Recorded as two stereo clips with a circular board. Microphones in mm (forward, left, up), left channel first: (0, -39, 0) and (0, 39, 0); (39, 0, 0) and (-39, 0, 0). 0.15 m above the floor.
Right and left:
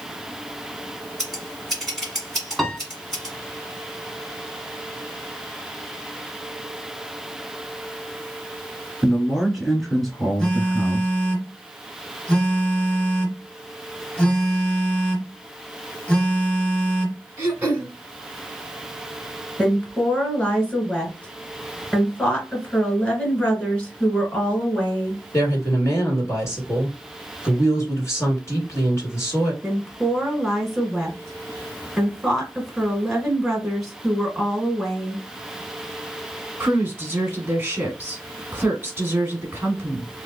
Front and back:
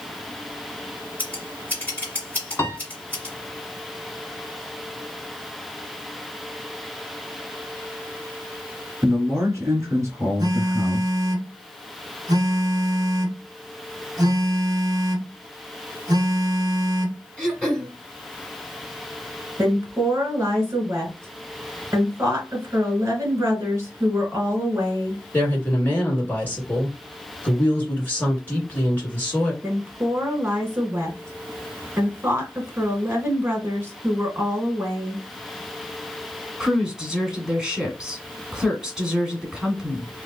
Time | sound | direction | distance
1.2 | scissors | 15° right | 1.4 m
2.6 | a piano | straight ahead | 0.8 m
9.0 | a man speaking | 170° right | 1.9 m
10.4 | a phone buzzing | 160° right | 1.6 m
17.4 | throat clearing | 75° left | 1.3 m
19.6 | a woman speaking | 150° right | 1.9 m
25.3 | a woman speaking | 55° right | 1.8 m
29.6 | a woman speaking | 175° right | 1.1 m
36.6 | a woman speaking | 110° left | 1.3 m